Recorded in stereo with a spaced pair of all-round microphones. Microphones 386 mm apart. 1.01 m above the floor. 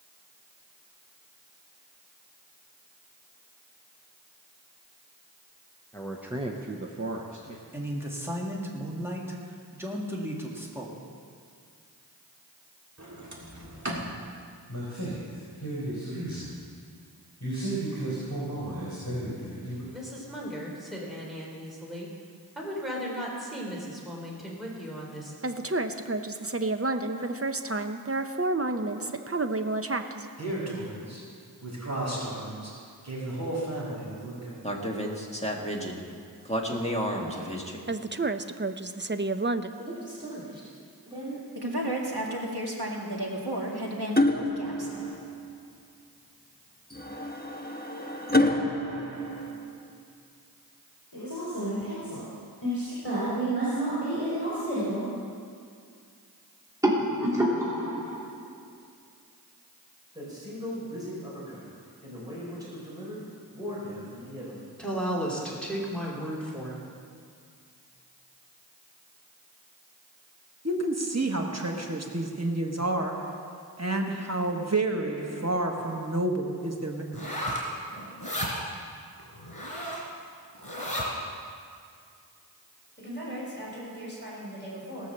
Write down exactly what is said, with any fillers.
Our train through the forest. And in the silent moonlight, John Dolittle spoke. My faith, here is reason. You say because poor Cora has buried you. Missus Munger, said Annie uneasily, I would rather not see Missus Wilmington with you on this. As the tourist approaches the city of London for the first time, there are four monuments that probably will attract us. Here tours, with crossed arms, gave the whole family the look. Doctor Vince sat rigid, clutching the arms of his chair. As the tourist approaches the city of London, he looked astonished. Then the Confederates, after the fierce fighting the day before, had abandoned both gaps. Single whizzing uppercut, and the way in which it was delivered warned him that he had. Tell Alice to take my word for it. You can see how treacherous these Indians are, and how very far from noble is their mission. The Confederates, after the fierce fighting the day before,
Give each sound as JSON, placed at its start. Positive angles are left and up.
{"t": 5.9, "sound": "a man speaking", "side_deg": 5, "distance_m": 1.1}
{"t": 7.7, "sound": "a man speaking", "side_deg": -5, "distance_m": 2.0}
{"t": 13.0, "sound": "a sliding door", "side_deg": -45, "distance_m": 1.9}
{"t": 14.7, "sound": "a man speaking", "side_deg": 45, "distance_m": 3.5}
{"t": 19.9, "sound": "a woman speaking", "side_deg": 0, "distance_m": 3.5}
{"t": 25.4, "sound": "a woman speaking", "side_deg": -35, "distance_m": 0.7}
{"t": 30.4, "sound": "a man speaking", "side_deg": -45, "distance_m": 5.0}
{"t": 34.6, "sound": "a man speaking", "side_deg": 15, "distance_m": 1.6}
{"t": 37.9, "sound": "a woman speaking", "side_deg": -30, "distance_m": 0.5}
{"t": 39.8, "sound": "a woman speaking", "side_deg": -10, "distance_m": 3.0}
{"t": 41.5, "sound": "a woman speaking", "side_deg": -75, "distance_m": 2.0}
{"t": 44.2, "sound": "hammering", "side_deg": 25, "distance_m": 1.0}
{"t": 51.1, "sound": "a woman speaking", "side_deg": 55, "distance_m": 4.0}
{"t": 53.0, "sound": "a woman speaking", "side_deg": 30, "distance_m": 4.5}
{"t": 56.8, "sound": "a rattle", "side_deg": -10, "distance_m": 3.0}
{"t": 60.1, "sound": "a man speaking", "side_deg": -10, "distance_m": 5.5}
{"t": 64.8, "sound": "a woman speaking", "side_deg": 0, "distance_m": 3.0}
{"t": 70.7, "sound": "a woman speaking", "side_deg": -40, "distance_m": 1.3}
{"t": 77.1, "sound": "a zipper", "side_deg": 55, "distance_m": 3.5}
{"t": 83.0, "sound": "a woman speaking", "side_deg": 30, "distance_m": 5.5}